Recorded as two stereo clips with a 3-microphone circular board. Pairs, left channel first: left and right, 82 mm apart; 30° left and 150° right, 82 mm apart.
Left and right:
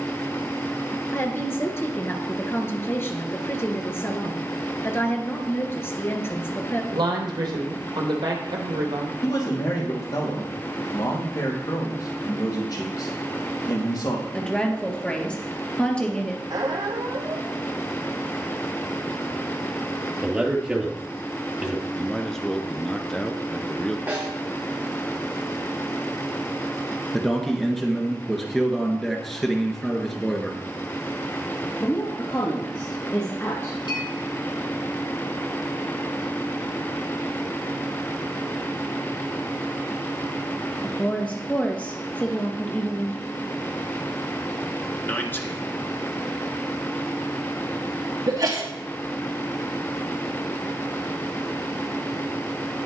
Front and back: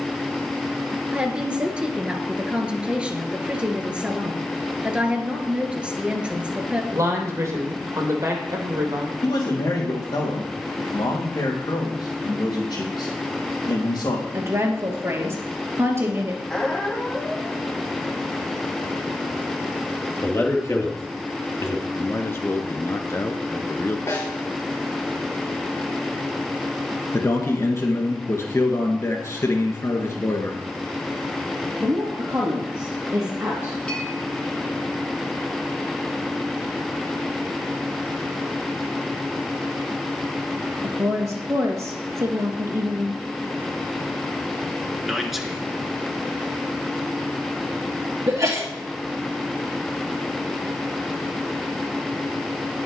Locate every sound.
1.1 s a woman speaking: 140° left, 1.7 m
6.9 s a woman speaking: 100° right, 3 m
9.2 s a man speaking: 55° left, 3.5 m
14.3 s a woman speaking: 165° left, 2.5 m
16.5 s a squeak: 50° right, 1.4 m
20.2 s a man speaking: 15° right, 2.5 m
22.0 s a man speaking: 15° left, 1.2 m
24.1 s a snare drum: 25° right, 6 m
27.1 s a man speaking: 5° left, 1.7 m
31.8 s a woman speaking: 150° left, 3.5 m
33.9 s a clink: 105° left, 3 m
40.8 s a woman speaking: 160° left, 2.5 m
45.0 s a man speaking: 125° left, 1.7 m
48.3 s a sneeze: 110° right, 2.5 m